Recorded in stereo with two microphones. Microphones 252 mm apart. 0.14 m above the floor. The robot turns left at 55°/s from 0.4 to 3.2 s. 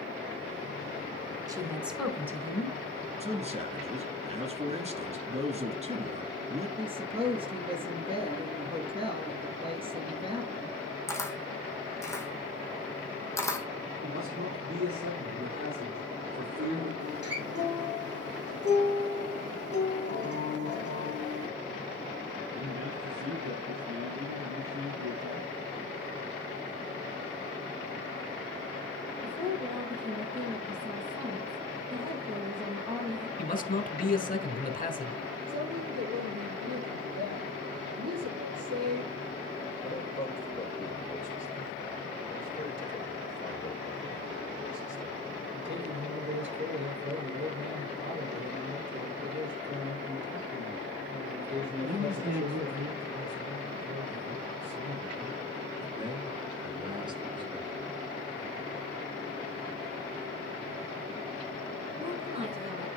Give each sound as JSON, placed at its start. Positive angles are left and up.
{"t": 1.5, "sound": "a woman speaking", "azimuth_deg": -150, "distance_m": 1.4}
{"t": 3.2, "sound": "a man speaking", "side_deg": -25, "distance_m": 1.6}
{"t": 6.8, "sound": "a woman speaking", "side_deg": -25, "distance_m": 1.9}
{"t": 11.1, "sound": "a camera shutter", "side_deg": 10, "distance_m": 1.7}
{"t": 14.0, "sound": "a man speaking", "side_deg": -60, "distance_m": 6.0}
{"t": 17.0, "sound": "a guitar", "side_deg": -75, "distance_m": 6.0}
{"t": 22.6, "sound": "a man speaking", "side_deg": -65, "distance_m": 3.0}
{"t": 29.2, "sound": "a woman speaking", "side_deg": -15, "distance_m": 3.5}
{"t": 33.4, "sound": "a man speaking", "side_deg": 35, "distance_m": 1.3}
{"t": 35.5, "sound": "a woman speaking", "side_deg": -75, "distance_m": 5.5}
{"t": 39.8, "sound": "a man speaking", "side_deg": 35, "distance_m": 4.0}
{"t": 45.5, "sound": "a man speaking", "side_deg": -50, "distance_m": 3.0}
{"t": 51.8, "sound": "a man speaking", "side_deg": -75, "distance_m": 6.0}
{"t": 56.0, "sound": "a man speaking", "side_deg": -20, "distance_m": 2.0}
{"t": 62.0, "sound": "a woman speaking", "side_deg": -25, "distance_m": 1.2}